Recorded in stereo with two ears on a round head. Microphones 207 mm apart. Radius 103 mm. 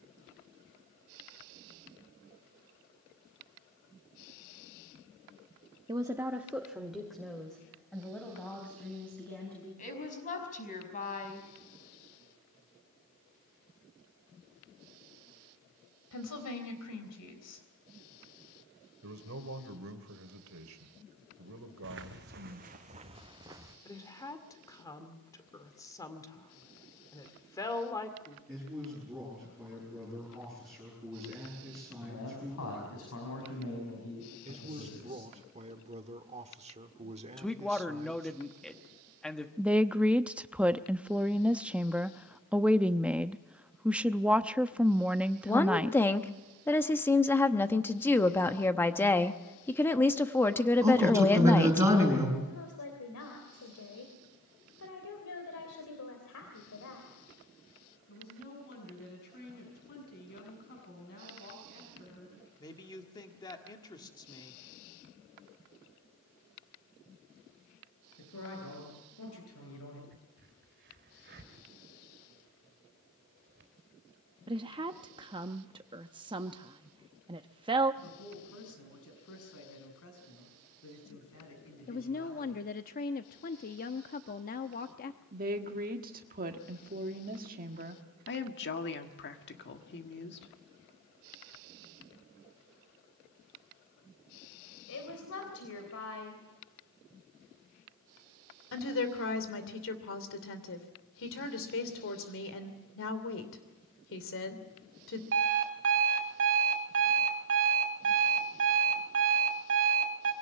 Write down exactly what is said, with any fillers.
It was about a foot from Duke's nose, and the little dog's dreams began to be... It was left here by... Pennsylvania cream cheese. There was no longer room for hesitation. The will of God was immediate. But it had to come to Earth sometime, and it fell like... It was brought by a brother officer who was at his side through pot is far more humane than he... It was brought by a brother officer who was at Sweetwater noted it, and the... They agreed to put in Florina's chamber a waiting maid, who should watch her from morning till One night. One would think that as he seems to have nothing to do about here by day, he could at least afford to go to bed Uncle early at night. Most likely not, said Jerry. But I don't know that I shall be the less happy for that. It was no wonder that a train of twenty young couple now walked after her. Maybe you think that interests me. It's where I go. Won't you tell me you don't... But it had to come to Earth sometime, and it fell... The whole person, which at first sight had impressed him, with its emphatic individuality. It was no wonder that a train of twenty young couple now walked after... They agreed to put in Florina's chamber... I am jolly unpractical, he mused. It was left here by... Unto their cries my teacher paused attentive. He turned his face towards me and, now wait, he said, to...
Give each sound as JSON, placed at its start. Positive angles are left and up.
{"t": 5.9, "sound": "a woman speaking", "side_deg": -20, "distance_m": 0.8}
{"t": 9.8, "sound": "a woman speaking", "side_deg": 35, "distance_m": 5.0}
{"t": 16.1, "sound": "a woman speaking", "side_deg": 75, "distance_m": 4.0}
{"t": 19.0, "sound": "a man speaking", "side_deg": -65, "distance_m": 2.5}
{"t": 21.8, "sound": "footsteps", "side_deg": -55, "distance_m": 2.0}
{"t": 23.9, "sound": "a woman speaking", "side_deg": 15, "distance_m": 2.0}
{"t": 28.5, "sound": "a man speaking", "side_deg": 0, "distance_m": 9.0}
{"t": 32.0, "sound": "a man speaking", "side_deg": 70, "distance_m": 5.5}
{"t": 34.5, "sound": "a man speaking", "side_deg": -30, "distance_m": 1.5}
{"t": 37.4, "sound": "a man speaking", "side_deg": 5, "distance_m": 1.0}
{"t": 39.6, "sound": "a woman speaking", "side_deg": -5, "distance_m": 0.6}
{"t": 45.5, "sound": "a woman speaking", "side_deg": 10, "distance_m": 0.8}
{"t": 50.8, "sound": "a man speaking", "side_deg": -15, "distance_m": 5.5}
{"t": 52.5, "sound": "a woman speaking", "side_deg": 70, "distance_m": 3.0}
{"t": 58.1, "sound": "a woman speaking", "side_deg": 45, "distance_m": 7.0}
{"t": 62.6, "sound": "a man speaking", "side_deg": 20, "distance_m": 1.8}
{"t": 68.2, "sound": "a man speaking", "side_deg": 65, "distance_m": 9.0}
{"t": 70.1, "sound": "a crack", "side_deg": -50, "distance_m": 3.5}
{"t": 74.5, "sound": "a woman speaking", "side_deg": -20, "distance_m": 0.6}
{"t": 78.0, "sound": "a man speaking", "side_deg": 65, "distance_m": 5.5}
{"t": 81.9, "sound": "a woman speaking", "side_deg": 40, "distance_m": 0.6}
{"t": 85.3, "sound": "a woman speaking", "side_deg": -40, "distance_m": 1.6}
{"t": 88.3, "sound": "a woman speaking", "side_deg": 50, "distance_m": 1.6}
{"t": 94.9, "sound": "a woman speaking", "side_deg": 65, "distance_m": 3.5}
{"t": 98.7, "sound": "a woman speaking", "side_deg": 60, "distance_m": 3.0}
{"t": 105.3, "sound": "an alarm clock", "side_deg": -55, "distance_m": 1.7}